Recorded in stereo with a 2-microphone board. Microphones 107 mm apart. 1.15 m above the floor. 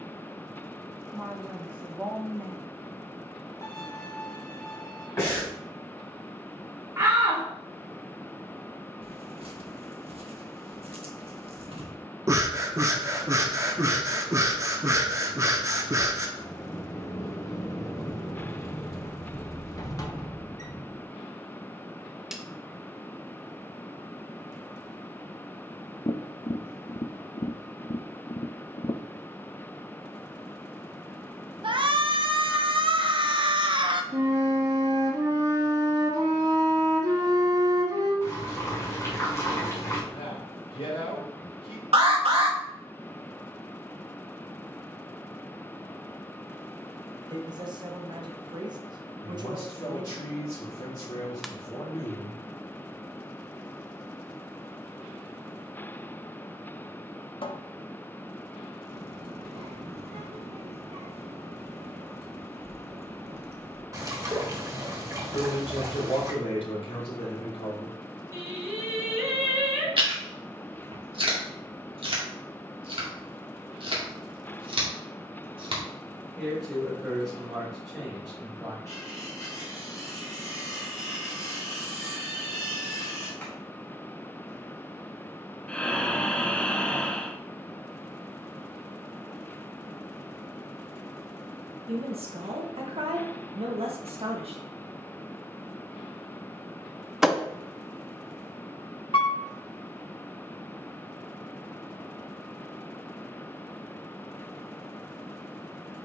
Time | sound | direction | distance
1.1 | a woman speaking | 20° right (ahead or behind) | 2.0 m
3.6 | a violin | 35° left (ahead or behind) | 1.6 m
5.2 | breathing | 30° left (ahead or behind) | 3.5 m
7.0 | a shout | 30° right (ahead or behind) | 2.5 m
9.0 | tearing paper | 70° right (ahead or behind) | 1.4 m
12.3 | breathing | 30° right (ahead or behind) | 0.8 m
16.4 | a sliding door | 35° left (ahead or behind) | 0.9 m
22.3 | a snare drum | 5° right (ahead or behind) | 0.8 m
26.1 | tapping | 50° left (ahead or behind) | 0.6 m
31.6 | a shout | 55° right (ahead or behind) | 0.9 m
34.1 | a flute | 35° right (ahead or behind) | 1.6 m
38.2 | boiling | 30° left (ahead or behind) | 1.9 m
40.1 | a man speaking | 70° left (ahead or behind) | 3.5 m
41.9 | an alarm | 70° right (ahead or behind) | 1.8 m
47.3 | a man speaking | 45° right (ahead or behind) | 1.2 m
49.2 | a man speaking | 40° left (ahead or behind) | 2.5 m
51.4 | a ringtone | centre (ahead or behind) | 0.7 m
57.4 | a cupboard door | 60° left (ahead or behind) | 0.5 m
58.9 | a child speaking | 80° right | 1.5 m
63.9 | a bird | 35° right (ahead or behind) | 1.9 m
65.3 | a man speaking | 65° left (ahead or behind) | 4 m
68.3 | singing | 30° right (ahead or behind) | 3 m
70.0 | chewing | 60° right (ahead or behind) | 1.8 m
76.4 | a man speaking | 5° right (ahead or behind) | 2.5 m
78.8 | cutlery clinking | 30° left (ahead or behind) | 3 m
83.4 | tapping | 20° left (ahead or behind) | 3.5 m
85.7 | breathing | 10° left (ahead or behind) | 0.5 m
91.9 | a woman speaking | 70° right (ahead or behind) | 1.7 m
97.2 | a thud | 5° right (ahead or behind) | 0.7 m
99.1 | a piano | 55° left (ahead or behind) | 1.0 m